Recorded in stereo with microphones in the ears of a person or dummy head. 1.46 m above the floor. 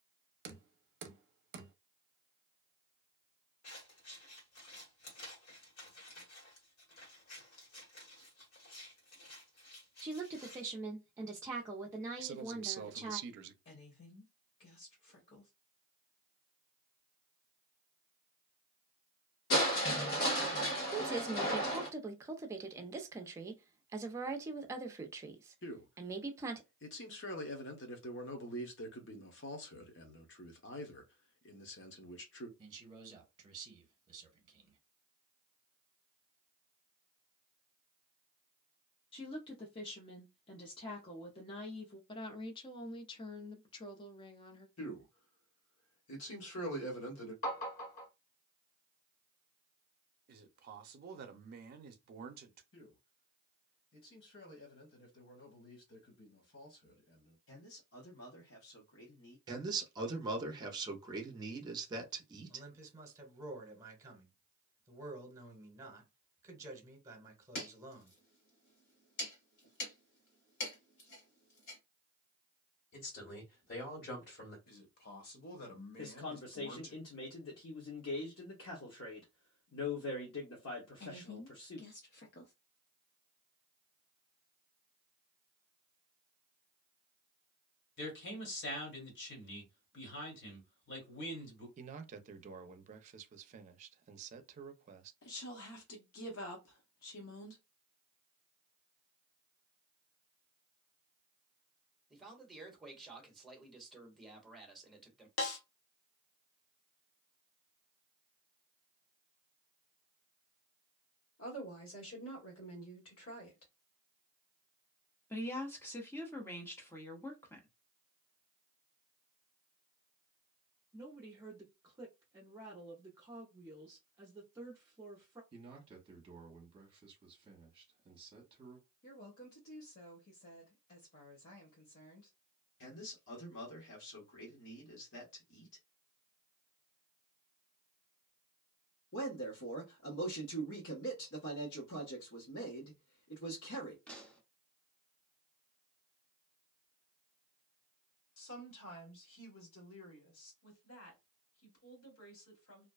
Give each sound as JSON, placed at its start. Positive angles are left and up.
{"t": 0.5, "sound": "knocking", "side_deg": -65, "distance_m": 0.6}
{"t": 3.6, "sound": "scissors", "side_deg": 75, "distance_m": 1.2}
{"t": 10.0, "sound": "a woman speaking", "side_deg": -15, "distance_m": 0.5}
{"t": 12.2, "sound": "a man speaking", "side_deg": -65, "distance_m": 0.5}
{"t": 13.7, "sound": "a woman speaking", "side_deg": 60, "distance_m": 1.0}
{"t": 19.5, "sound": "crushing", "side_deg": 60, "distance_m": 1.2}
{"t": 20.9, "sound": "a woman speaking", "side_deg": -15, "distance_m": 0.6}
{"t": 25.6, "sound": "a man speaking", "side_deg": 50, "distance_m": 0.6}
{"t": 32.6, "sound": "a man speaking", "side_deg": -20, "distance_m": 1.1}
{"t": 39.1, "sound": "a woman speaking", "side_deg": 30, "distance_m": 0.6}
{"t": 42.1, "sound": "a woman speaking", "side_deg": 30, "distance_m": 0.6}
{"t": 44.8, "sound": "a man speaking", "side_deg": 80, "distance_m": 1.2}
{"t": 47.4, "sound": "tapping", "side_deg": 45, "distance_m": 1.4}
{"t": 50.3, "sound": "a man speaking", "side_deg": -50, "distance_m": 0.5}
{"t": 52.7, "sound": "a man speaking", "side_deg": 65, "distance_m": 1.5}
{"t": 57.5, "sound": "a man speaking", "side_deg": 70, "distance_m": 0.8}
{"t": 59.5, "sound": "a man speaking", "side_deg": -25, "distance_m": 0.6}
{"t": 62.5, "sound": "a man speaking", "side_deg": -15, "distance_m": 1.0}
{"t": 67.5, "sound": "chopping", "side_deg": 75, "distance_m": 1.6}
{"t": 72.9, "sound": "a man speaking", "side_deg": 60, "distance_m": 1.4}
{"t": 74.7, "sound": "a man speaking", "side_deg": 50, "distance_m": 0.9}
{"t": 76.0, "sound": "a man speaking", "side_deg": 65, "distance_m": 0.8}
{"t": 81.0, "sound": "a woman speaking", "side_deg": 65, "distance_m": 0.7}
{"t": 88.0, "sound": "a man speaking", "side_deg": 65, "distance_m": 1.6}
{"t": 91.8, "sound": "a man speaking", "side_deg": -40, "distance_m": 0.6}
{"t": 95.2, "sound": "a woman speaking", "side_deg": 65, "distance_m": 0.7}
{"t": 102.1, "sound": "a man speaking", "side_deg": 0, "distance_m": 1.0}
{"t": 105.4, "sound": "a snare drum", "side_deg": 65, "distance_m": 0.6}
{"t": 111.4, "sound": "a woman speaking", "side_deg": 85, "distance_m": 1.3}
{"t": 115.3, "sound": "a woman speaking", "side_deg": 15, "distance_m": 0.7}
{"t": 120.9, "sound": "a woman speaking", "side_deg": -15, "distance_m": 0.6}
{"t": 125.5, "sound": "a man speaking", "side_deg": -30, "distance_m": 0.9}
{"t": 129.0, "sound": "a woman speaking", "side_deg": 45, "distance_m": 0.8}
{"t": 132.8, "sound": "a man speaking", "side_deg": 75, "distance_m": 1.3}
{"t": 139.1, "sound": "a man speaking", "side_deg": 80, "distance_m": 1.1}
{"t": 144.1, "sound": "a pop", "side_deg": 5, "distance_m": 0.7}
{"t": 148.4, "sound": "a woman speaking", "side_deg": 85, "distance_m": 1.4}
{"t": 150.6, "sound": "a woman speaking", "side_deg": 85, "distance_m": 1.5}